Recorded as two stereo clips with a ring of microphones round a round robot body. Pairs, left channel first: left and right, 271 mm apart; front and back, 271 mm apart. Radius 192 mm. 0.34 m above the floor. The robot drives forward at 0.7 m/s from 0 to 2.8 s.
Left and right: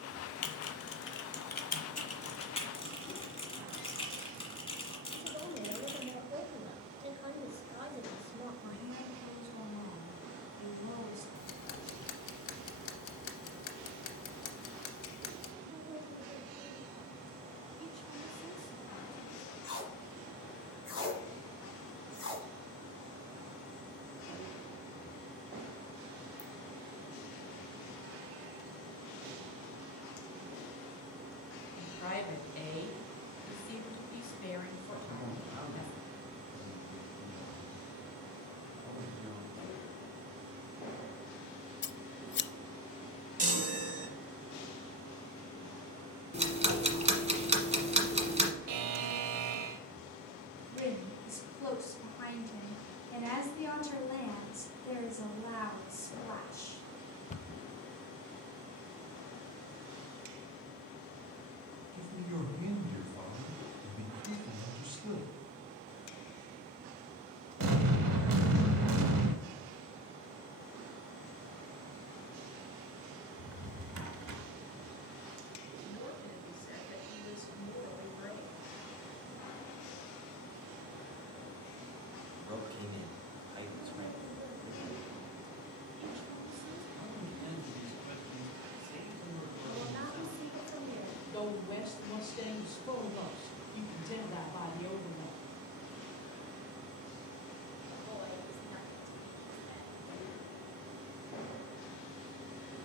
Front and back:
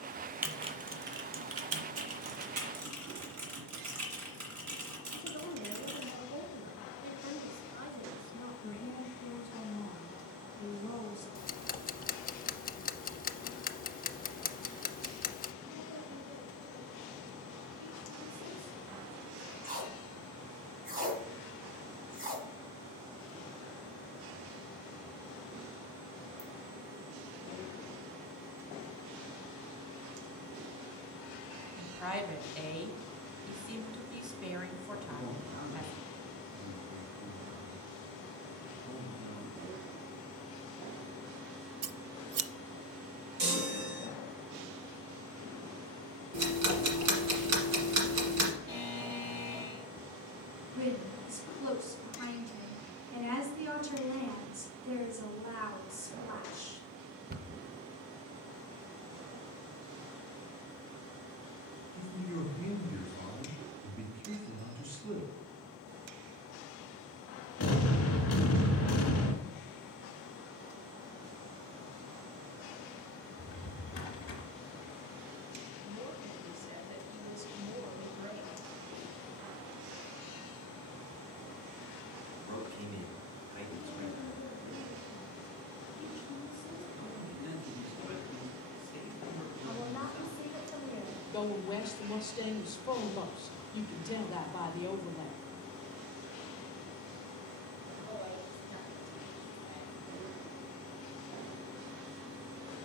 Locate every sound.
0.4 s typing on a keyboard: 95° left, 0.8 m; by 6.1 s 160° left, 1.9 m
5.1 s a woman speaking: 155° right, 1.4 m
8.6 s a woman speaking: 85° right, 1.5 m
11.3 s ticking: 65° left, 0.6 m
15.6 s a woman speaking: straight behind, 3.5 m
19.6 s tape being pulled: 125° left, 2.5 m
26.4 s a ringtone: 135° left, 1.7 m
31.8 s a woman speaking: 95° left, 1.6 m
34.9 s a man speaking: 160° right, 1.9 m
41.8 s scissors: 145° left, 0.5 m
43.4 s a chime: 150° right, 1.6 m
46.3 s ticking: 160° right, 1.5 m
48.7 s a buzzer: 100° right, 0.6 m
50.7 s a woman speaking: 170° left, 2 m
57.3 s a cupboard door: 140° left, 0.6 m
61.9 s a man speaking: 160° right, 2.5 m
67.6 s an explosion: 55° right, 0.8 m
73.4 s a drawer: 65° right, 0.8 m
75.9 s a woman speaking: 125° left, 3 m
82.4 s a man speaking: 160° right, 1.9 m
83.7 s a woman speaking: 95° right, 1.8 m
86.9 s a man speaking: 145° right, 2.5 m
89.6 s a woman speaking: 85° right, 1.3 m
91.3 s a woman speaking: 45° left, 1.0 m
97.9 s a woman speaking: 170° right, 3.5 m